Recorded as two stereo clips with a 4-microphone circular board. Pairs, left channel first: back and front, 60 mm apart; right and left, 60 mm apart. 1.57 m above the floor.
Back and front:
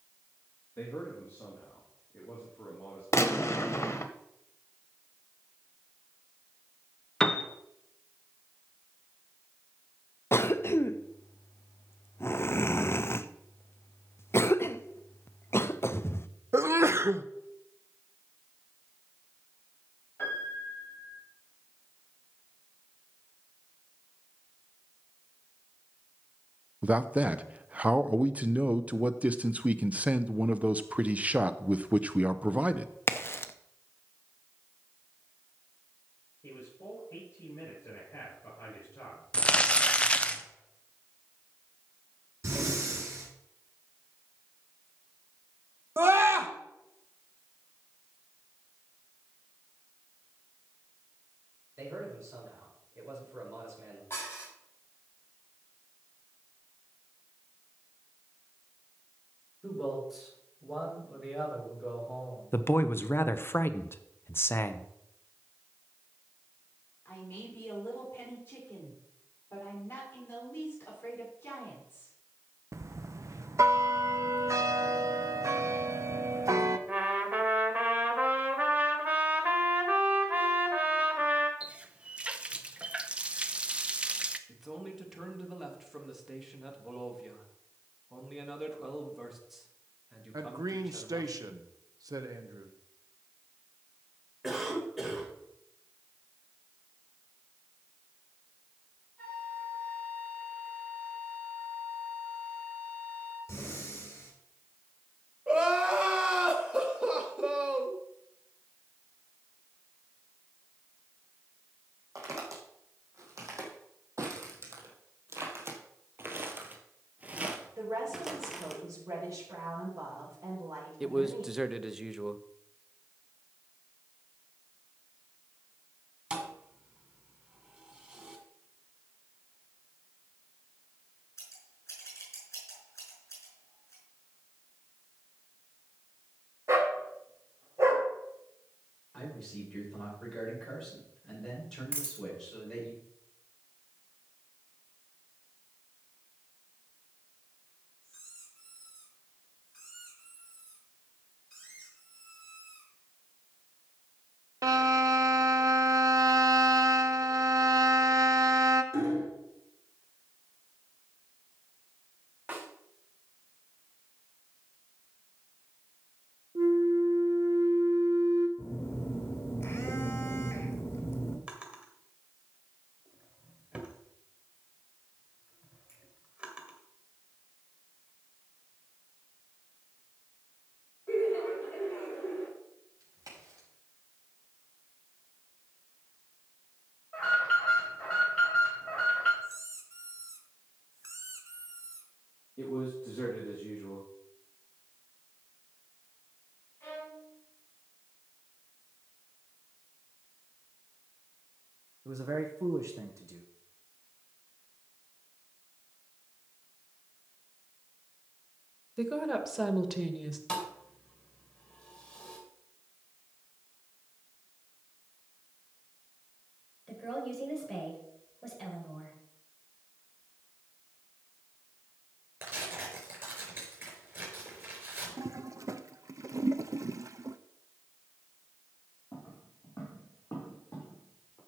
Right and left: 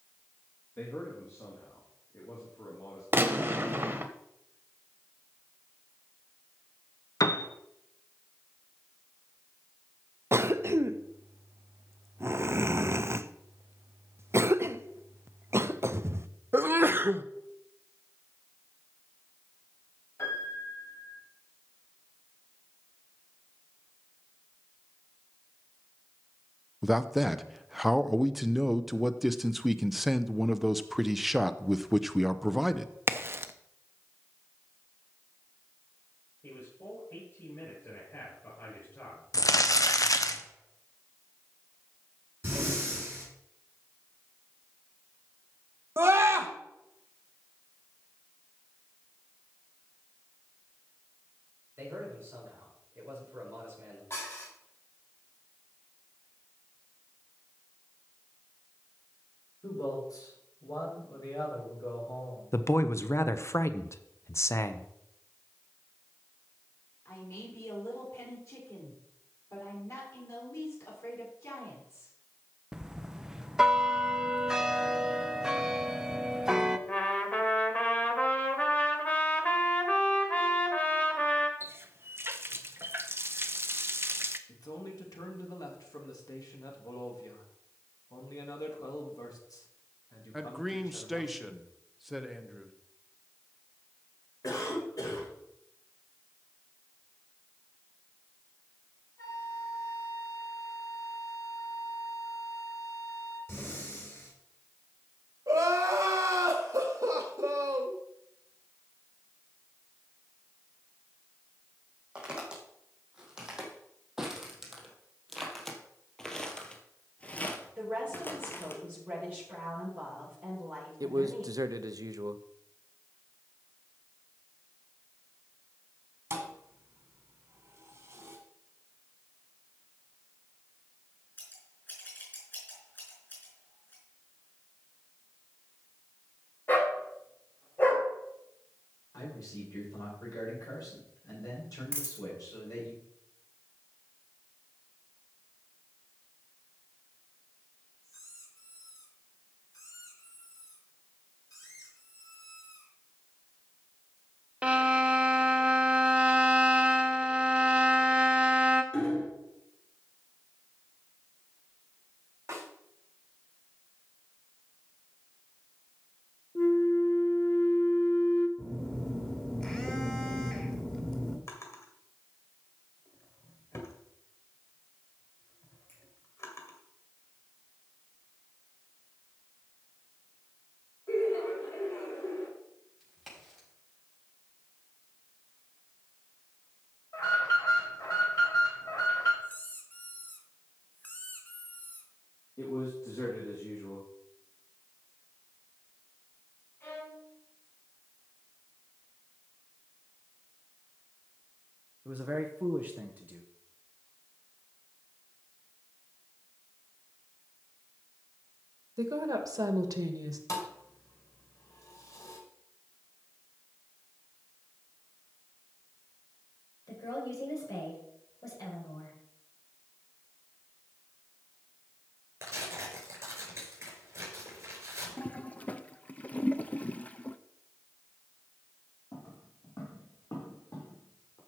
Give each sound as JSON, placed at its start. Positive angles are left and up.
{"t": 0.8, "sound": "a man speaking", "azimuth_deg": -130, "distance_m": 2.0}
{"t": 3.1, "sound": "a gunshot", "azimuth_deg": 140, "distance_m": 1.1}
{"t": 7.2, "sound": "a piano", "azimuth_deg": -100, "distance_m": 1.0}
{"t": 10.3, "sound": "a cough", "azimuth_deg": 135, "distance_m": 0.5}
{"t": 16.5, "sound": "a sneeze", "azimuth_deg": 40, "distance_m": 0.5}
{"t": 20.2, "sound": "a piano", "azimuth_deg": -120, "distance_m": 7.0}
{"t": 26.8, "sound": "a man speaking", "azimuth_deg": 10, "distance_m": 0.5}
{"t": 33.1, "sound": "a crack", "azimuth_deg": 135, "distance_m": 0.7}
{"t": 36.4, "sound": "a man speaking", "azimuth_deg": -140, "distance_m": 6.5}
{"t": 39.3, "sound": "crumpling", "azimuth_deg": -110, "distance_m": 0.8}
{"t": 42.4, "sound": "breathing", "azimuth_deg": 35, "distance_m": 6.0}
{"t": 46.0, "sound": "a scream", "azimuth_deg": 45, "distance_m": 1.4}
{"t": 51.8, "sound": "a man speaking", "azimuth_deg": 40, "distance_m": 5.0}
{"t": 54.1, "sound": "dishes clattering", "azimuth_deg": -130, "distance_m": 6.5}
{"t": 59.6, "sound": "a man speaking", "azimuth_deg": -90, "distance_m": 5.5}
{"t": 62.5, "sound": "a man speaking", "azimuth_deg": -130, "distance_m": 0.7}
{"t": 67.0, "sound": "a man speaking", "azimuth_deg": -125, "distance_m": 6.0}
{"t": 72.7, "sound": "a bell", "azimuth_deg": 10, "distance_m": 0.7}
{"t": 76.9, "sound": "a trumpet", "azimuth_deg": -40, "distance_m": 1.6}
{"t": 81.6, "sound": "a running tap", "azimuth_deg": 65, "distance_m": 0.7}
{"t": 84.5, "sound": "a man speaking", "azimuth_deg": -85, "distance_m": 2.5}
{"t": 90.3, "sound": "a man speaking", "azimuth_deg": 0, "distance_m": 1.2}
{"t": 94.4, "sound": "a cough", "azimuth_deg": -85, "distance_m": 5.5}
{"t": 99.2, "sound": "a flute", "azimuth_deg": -120, "distance_m": 4.5}
{"t": 103.5, "sound": "breathing", "azimuth_deg": -135, "distance_m": 4.0}
{"t": 105.5, "sound": "crying", "azimuth_deg": 70, "distance_m": 2.0}
{"t": 112.2, "sound": "footsteps", "azimuth_deg": 20, "distance_m": 4.0}
{"t": 117.8, "sound": "a woman speaking", "azimuth_deg": 25, "distance_m": 5.5}
{"t": 121.0, "sound": "a man speaking", "azimuth_deg": 85, "distance_m": 0.7}
{"t": 126.3, "sound": "a thud", "azimuth_deg": 70, "distance_m": 2.0}
{"t": 131.4, "sound": "scissors", "azimuth_deg": -145, "distance_m": 5.0}
{"t": 136.7, "sound": "a dog barking", "azimuth_deg": -35, "distance_m": 3.5}
{"t": 139.1, "sound": "a man speaking", "azimuth_deg": -100, "distance_m": 6.5}
{"t": 141.9, "sound": "a dropped coin", "azimuth_deg": 45, "distance_m": 1.8}
{"t": 148.0, "sound": "a squeak", "azimuth_deg": -105, "distance_m": 7.0}
{"t": 154.6, "sound": "a violin", "azimuth_deg": 20, "distance_m": 0.9}
{"t": 158.9, "sound": "hammering", "azimuth_deg": -20, "distance_m": 2.0}
{"t": 162.5, "sound": "a snare drum", "azimuth_deg": 55, "distance_m": 4.0}
{"t": 166.6, "sound": "a flute", "azimuth_deg": -30, "distance_m": 1.0}
{"t": 168.6, "sound": "a phone buzzing", "azimuth_deg": -165, "distance_m": 1.6}
{"t": 171.5, "sound": "a drawer", "azimuth_deg": -65, "distance_m": 2.0}
{"t": 175.9, "sound": "a finger snap", "azimuth_deg": -145, "distance_m": 7.0}
{"t": 181.1, "sound": "laughter", "azimuth_deg": -125, "distance_m": 6.0}
{"t": 183.0, "sound": "a crack", "azimuth_deg": 0, "distance_m": 5.5}
{"t": 187.1, "sound": "an alarm", "azimuth_deg": -110, "distance_m": 6.5}
{"t": 189.4, "sound": "a squeak", "azimuth_deg": -30, "distance_m": 1.3}
{"t": 192.6, "sound": "a man speaking", "azimuth_deg": -120, "distance_m": 2.5}
{"t": 196.8, "sound": "a violin", "azimuth_deg": -130, "distance_m": 7.0}
{"t": 202.1, "sound": "a man speaking", "azimuth_deg": 30, "distance_m": 1.0}
{"t": 209.0, "sound": "a woman speaking", "azimuth_deg": 85, "distance_m": 1.5}
{"t": 210.5, "sound": "a thud", "azimuth_deg": -105, "distance_m": 2.5}
{"t": 216.9, "sound": "a woman speaking", "azimuth_deg": -95, "distance_m": 6.0}
{"t": 222.4, "sound": "tearing paper", "azimuth_deg": 50, "distance_m": 4.5}
{"t": 225.2, "sound": "a toilet flushing", "azimuth_deg": -25, "distance_m": 0.5}
{"t": 229.1, "sound": "footsteps", "azimuth_deg": -125, "distance_m": 5.5}